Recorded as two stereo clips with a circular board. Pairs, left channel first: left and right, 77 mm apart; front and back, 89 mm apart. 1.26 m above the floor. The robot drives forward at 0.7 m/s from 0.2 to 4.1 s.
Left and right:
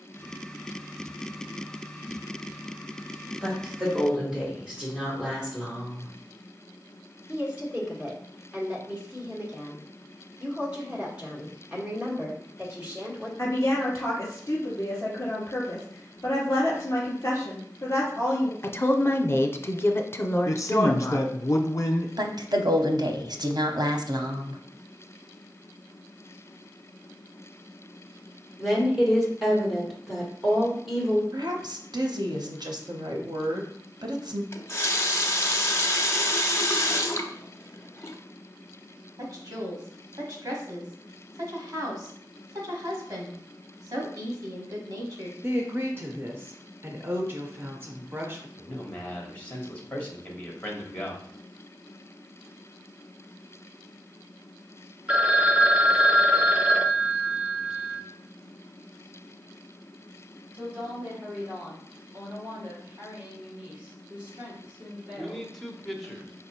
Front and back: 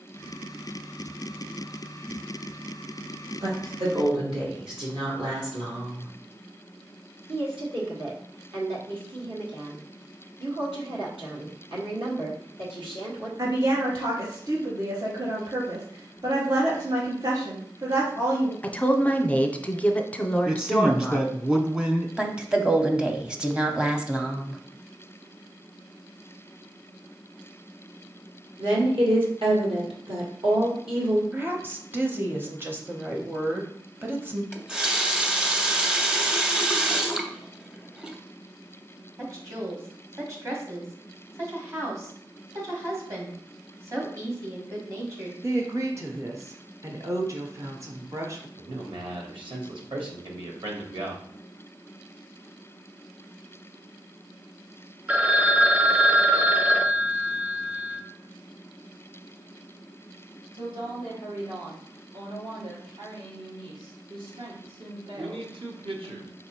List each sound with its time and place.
3.4 s a woman speaking: 165° right, 1.8 m; by 6.1 s 170° right, 2.5 m
7.3 s a woman speaking: 165° right, 1.6 m
13.4 s a woman speaking: 140° left, 1.9 m
18.6 s a woman speaking: 65° left, 0.5 m
20.4 s a man speaking: 105° left, 0.7 m
22.2 s a woman speaking: 100° right, 0.7 m
28.6 s a woman speaking: 175° right, 1.5 m
31.3 s a woman speaking: 115° right, 0.8 m
34.5 s a running tap: 105° left, 0.6 m
39.2 s a woman speaking: 125° right, 1.7 m
45.4 s a woman speaking: 140° right, 0.6 m
48.6 s a man speaking: 160° left, 1.3 m
55.1 s a phone ringing: 135° right, 0.5 m
60.5 s a woman speaking: 160° right, 2 m
65.2 s a man speaking: straight behind, 1.0 m